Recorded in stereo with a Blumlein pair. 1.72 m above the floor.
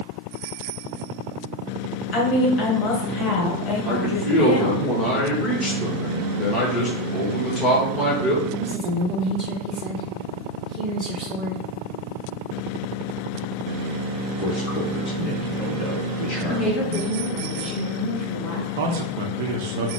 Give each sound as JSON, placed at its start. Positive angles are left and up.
{"t": 2.1, "sound": "a woman speaking", "azimuth_deg": 30, "distance_m": 1.7}
{"t": 3.9, "sound": "a man speaking", "azimuth_deg": 15, "distance_m": 1.9}
{"t": 8.4, "sound": "a woman speaking", "azimuth_deg": -10, "distance_m": 1.9}
{"t": 14.4, "sound": "a man speaking", "azimuth_deg": 25, "distance_m": 1.7}
{"t": 16.5, "sound": "a woman speaking", "azimuth_deg": 15, "distance_m": 2.0}
{"t": 18.8, "sound": "a man speaking", "azimuth_deg": -50, "distance_m": 1.0}